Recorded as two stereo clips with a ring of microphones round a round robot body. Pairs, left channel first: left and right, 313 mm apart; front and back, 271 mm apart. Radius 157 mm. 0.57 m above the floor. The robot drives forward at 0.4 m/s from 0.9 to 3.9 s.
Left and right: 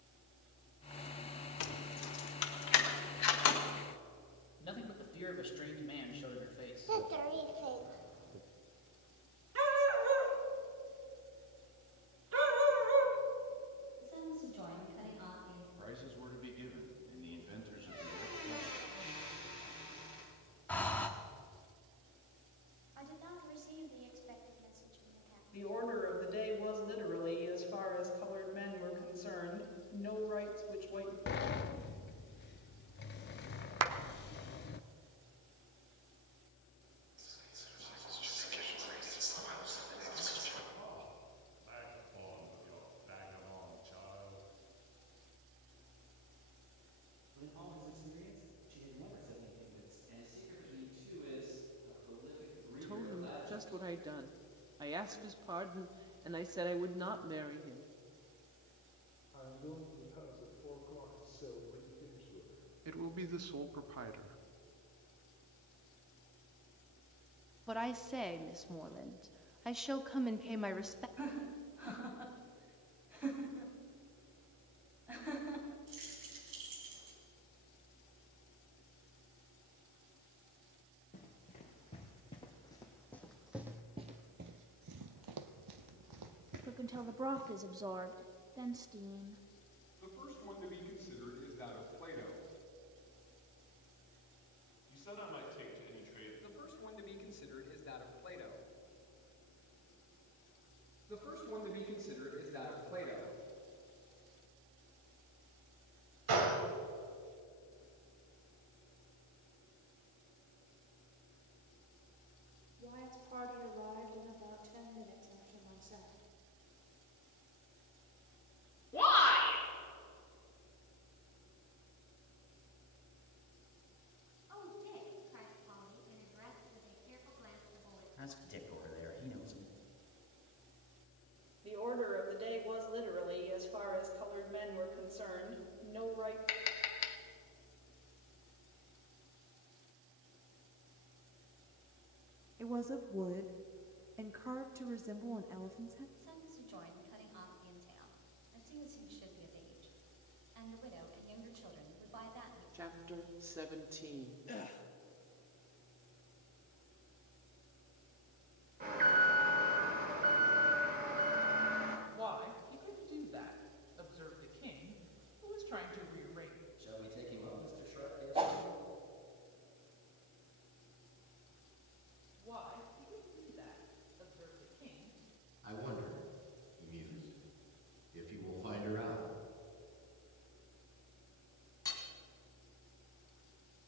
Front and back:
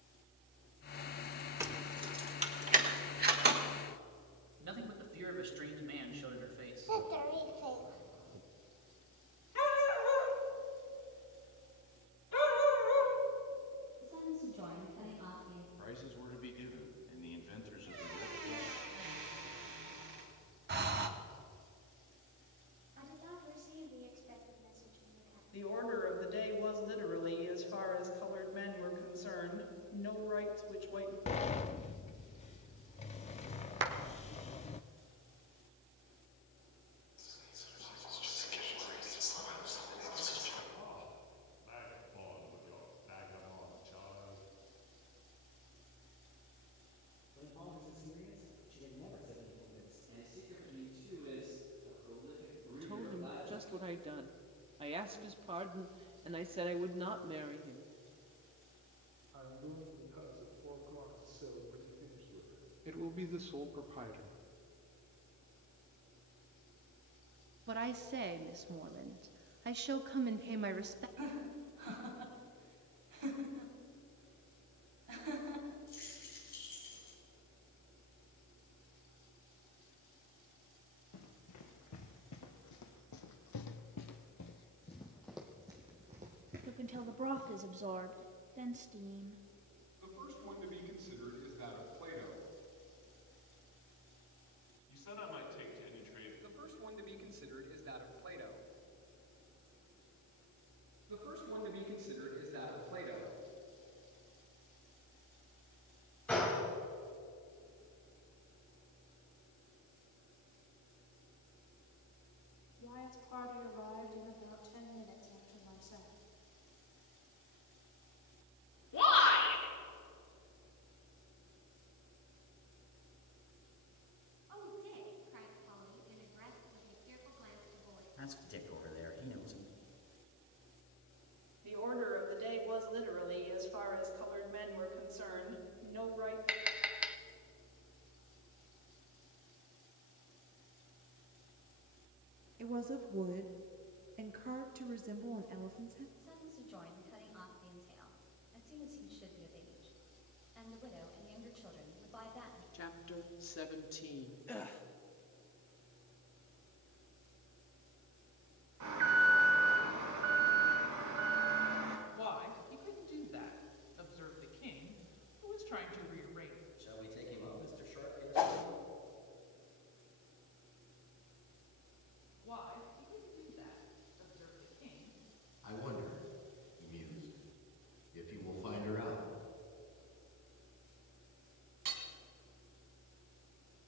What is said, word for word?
Nothing but the fear of a strange man showed in her face. Prizes were to be given, and the inventors of the earth. I did not receive the expected message from the captain. The order of the day was literally, as far as colored men were concerned, no rights which white... In all his experience, she had never said anything that's as secret between you two as a prolific breeder. Told him just what I'd done. I asked his pardon, and I said I would not marry him. I am going to the palace at four o'clock to sell what you finished with. It will be the sole proprietor. What I say, Miss Moreland, I shall come and pay my respect. Cook until the broth is absorbed, then steam. The first one to be considered is that of Plato. You said I might take to any trade. The first one to be considered is that of Plato. The first one to be considered is that of Plato. Wyatt's party arrived in about ten minutes after myself. Why? Oh, Dick, cried Polly, in a breath with a fearful glance at the boy. Ask Dick over there, he knows me. The order of the day was literally, as far as colored men were concerned, no right... It was of wood, and carved to resemble an elephant's head. Sun Tzu joined, cutting off Bing's tail, as soon as he should be of age. And the widow and younger children would buy that next. Chapter seventeen. Ugh. Why, he couldn't do that, observed the king, who was trying to rearrange. Shall we take him up, Mister Sharp? Why, he couldn't do that, observed the king. I wonder, he mused, if he will find her out.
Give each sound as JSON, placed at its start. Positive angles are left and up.
{"t": 1.6, "sound": "keys jangling", "azimuth_deg": 100, "distance_m": 1.4}
{"t": 4.6, "sound": "a man speaking", "azimuth_deg": 165, "distance_m": 3.0}
{"t": 6.9, "sound": "a child speaking", "azimuth_deg": -140, "distance_m": 1.0}
{"t": 9.6, "sound": "a dog barking", "azimuth_deg": -40, "distance_m": 1.9}
{"t": 14.0, "sound": "a woman speaking", "azimuth_deg": -110, "distance_m": 3.5}
{"t": 15.8, "sound": "a man speaking", "azimuth_deg": -15, "distance_m": 3.5}
{"t": 17.9, "sound": "a squeak", "azimuth_deg": -165, "distance_m": 4.5}
{"t": 20.7, "sound": "breathing", "azimuth_deg": 170, "distance_m": 1.1}
{"t": 22.9, "sound": "a woman speaking", "azimuth_deg": -115, "distance_m": 2.5}
{"t": 25.5, "sound": "a woman speaking", "azimuth_deg": 25, "distance_m": 4.0}
{"t": 31.3, "sound": "a sliding door", "azimuth_deg": 55, "distance_m": 0.5}
{"t": 33.8, "sound": "a clap", "azimuth_deg": -125, "distance_m": 1.1}
{"t": 37.2, "sound": "whispering", "azimuth_deg": -35, "distance_m": 3.5}
{"t": 40.7, "sound": "a man speaking", "azimuth_deg": -40, "distance_m": 3.0}
{"t": 47.4, "sound": "a man speaking", "azimuth_deg": -70, "distance_m": 2.0}
{"t": 50.1, "sound": "a man speaking", "azimuth_deg": -110, "distance_m": 6.0}
{"t": 52.8, "sound": "a woman speaking", "azimuth_deg": -150, "distance_m": 0.8}
{"t": 59.3, "sound": "a man speaking", "azimuth_deg": 160, "distance_m": 2.5}
{"t": 62.9, "sound": "a man speaking", "azimuth_deg": -115, "distance_m": 1.1}
{"t": 67.7, "sound": "a woman speaking", "azimuth_deg": 180, "distance_m": 0.8}
{"t": 71.2, "sound": "laughter", "azimuth_deg": -175, "distance_m": 3.5}
{"t": 75.9, "sound": "keys jangling", "azimuth_deg": -60, "distance_m": 4.0}
{"t": 81.1, "sound": "running footsteps", "azimuth_deg": 20, "distance_m": 2.5}
{"t": 86.7, "sound": "a woman speaking", "azimuth_deg": -155, "distance_m": 0.8}
{"t": 90.0, "sound": "a man speaking", "azimuth_deg": 175, "distance_m": 5.0}
{"t": 94.9, "sound": "a man speaking", "azimuth_deg": 15, "distance_m": 5.5}
{"t": 96.4, "sound": "a man speaking", "azimuth_deg": 145, "distance_m": 2.5}
{"t": 101.1, "sound": "a man speaking", "azimuth_deg": -170, "distance_m": 8.0}
{"t": 106.3, "sound": "a gunshot", "azimuth_deg": -85, "distance_m": 2.5}
{"t": 112.8, "sound": "a woman speaking", "azimuth_deg": -25, "distance_m": 2.0}
{"t": 118.9, "sound": "a shout", "azimuth_deg": 10, "distance_m": 7.0}
{"t": 124.5, "sound": "a woman speaking", "azimuth_deg": -170, "distance_m": 5.5}
{"t": 128.2, "sound": "a man speaking", "azimuth_deg": 35, "distance_m": 3.0}
{"t": 131.6, "sound": "a woman speaking", "azimuth_deg": -160, "distance_m": 2.5}
{"t": 136.5, "sound": "tapping", "azimuth_deg": 95, "distance_m": 1.0}
{"t": 142.6, "sound": "a woman speaking", "azimuth_deg": -165, "distance_m": 1.0}
{"t": 146.2, "sound": "a woman speaking", "azimuth_deg": -90, "distance_m": 2.5}
{"t": 152.7, "sound": "a woman speaking", "azimuth_deg": -10, "distance_m": 1.6}
{"t": 154.5, "sound": "a gasp", "azimuth_deg": 70, "distance_m": 1.3}
{"t": 158.8, "sound": "an alarm", "azimuth_deg": -155, "distance_m": 2.0}
{"t": 162.1, "sound": "a woman speaking", "azimuth_deg": -15, "distance_m": 3.0}
{"t": 166.8, "sound": "a man speaking", "azimuth_deg": -15, "distance_m": 6.0}
{"t": 168.3, "sound": "a whoosh", "azimuth_deg": -15, "distance_m": 1.3}
{"t": 172.4, "sound": "a woman speaking", "azimuth_deg": -10, "distance_m": 2.5}
{"t": 175.6, "sound": "a man speaking", "azimuth_deg": -30, "distance_m": 7.0}
{"t": 181.8, "sound": "hammering", "azimuth_deg": 170, "distance_m": 2.5}